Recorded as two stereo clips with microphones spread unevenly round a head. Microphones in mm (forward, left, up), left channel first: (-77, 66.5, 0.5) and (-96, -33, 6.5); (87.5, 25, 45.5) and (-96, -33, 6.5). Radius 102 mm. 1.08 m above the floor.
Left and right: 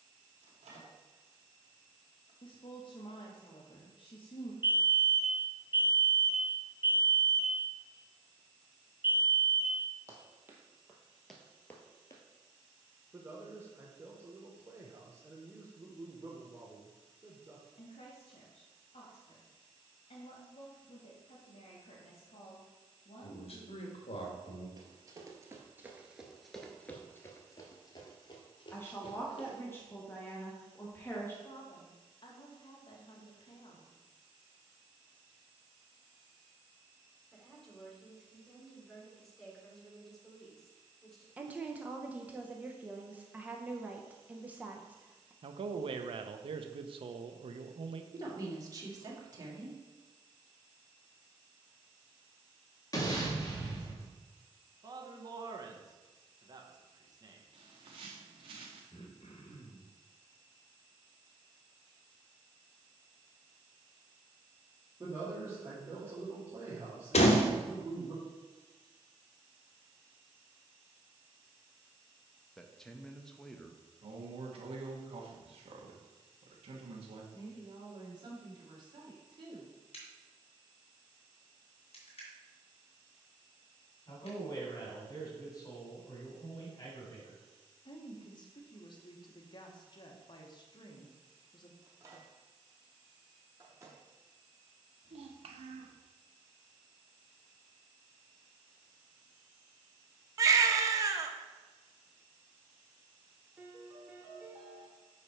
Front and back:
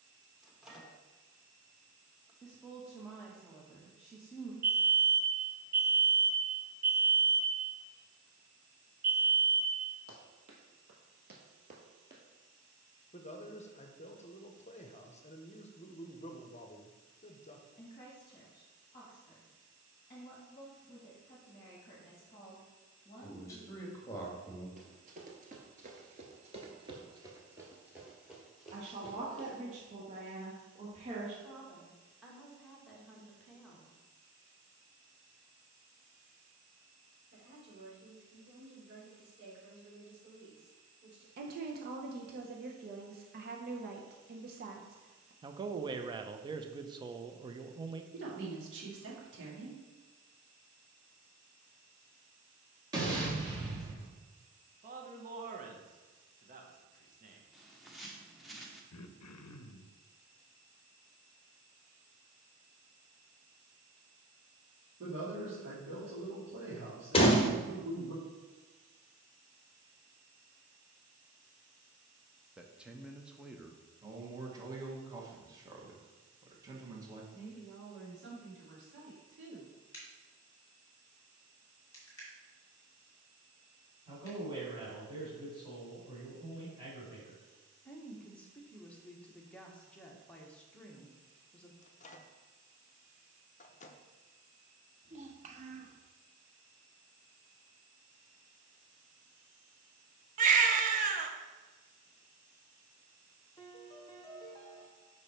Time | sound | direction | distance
0.4 | a microwave | 75° right | 1.1 m
2.4 | a woman speaking | 115° left | 1.0 m
4.6 | a fire alarm | 165° right | 3 m
10.1 | running footsteps | 150° right | 1.9 m
13.1 | a man speaking | 35° right | 0.8 m
17.8 | a woman speaking | 90° left | 1.7 m
23.2 | a man speaking | 95° left | 1.6 m
24.8 | running footsteps | 115° right | 1.5 m
28.7 | a woman speaking | 145° left | 1.3 m
31.4 | a woman speaking | 115° left | 1.7 m
37.3 | a woman speaking | 165° left | 3 m
41.4 | a woman speaking | 175° right | 0.8 m
45.4 | a man speaking | 110° right | 0.6 m
48.1 | a woman speaking | 150° right | 1.9 m
52.9 | an explosion | 130° left | 2 m
54.8 | a man speaking | 145° right | 1.2 m
57.5 | a bird | 80° right | 1.0 m
58.9 | throat clearing | 15° left | 0.6 m
65.0 | a man speaking | 165° right | 2.0 m
67.1 | a door slam | 80° left | 0.8 m
72.6 | a man speaking | 150° left | 0.6 m
74.0 | a man speaking | 100° right | 1.3 m
77.3 | a woman speaking | 145° right | 2.0 m
79.9 | a crack | 90° left | 2.5 m
84.1 | a man speaking | 130° left | 3 m
87.8 | a woman speaking | 105° left | 1.1 m
91.8 | a microwave | 35° right | 0.5 m
95.0 | a child speaking | 105° right | 0.9 m
100.4 | a baby crying | 120° right | 0.6 m
103.6 | a piano | 35° right | 0.8 m